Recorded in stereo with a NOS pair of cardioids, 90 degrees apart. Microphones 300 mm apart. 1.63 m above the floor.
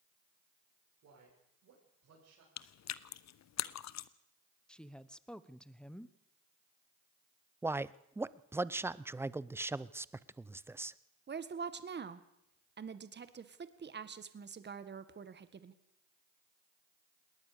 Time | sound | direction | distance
1.0 | a man speaking | 65° right | 7 m
2.6 | chewing | 65° left | 0.9 m
4.7 | a woman speaking | 5° left | 1.1 m
7.6 | a man speaking | 10° right | 0.7 m
11.3 | a woman speaking | 35° right | 1.6 m